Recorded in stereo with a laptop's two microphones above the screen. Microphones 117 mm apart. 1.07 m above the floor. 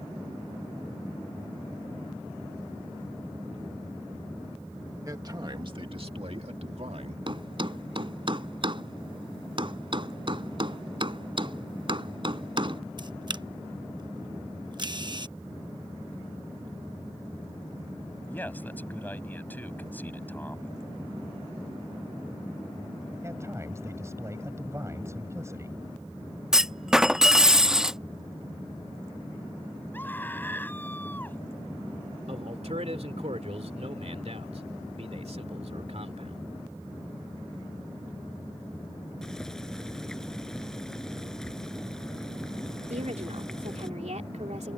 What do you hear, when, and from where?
5.0 s a man speaking: 30° right (ahead or behind); by 7.2 s 70° right (ahead or behind)
7.3 s a thud: 50° right (ahead or behind)
13.0 s a camera shutter: 40° right (ahead or behind)
18.3 s a man speaking: 15° left (ahead or behind)
23.2 s a man speaking: 25° right (ahead or behind)
26.5 s a clunk: 5° right (ahead or behind)
29.9 s a scream: 15° left (ahead or behind)
32.3 s a man speaking: 65° right (ahead or behind)
39.2 s boiling: 5° left (ahead or behind)
42.9 s a woman speaking: 80° right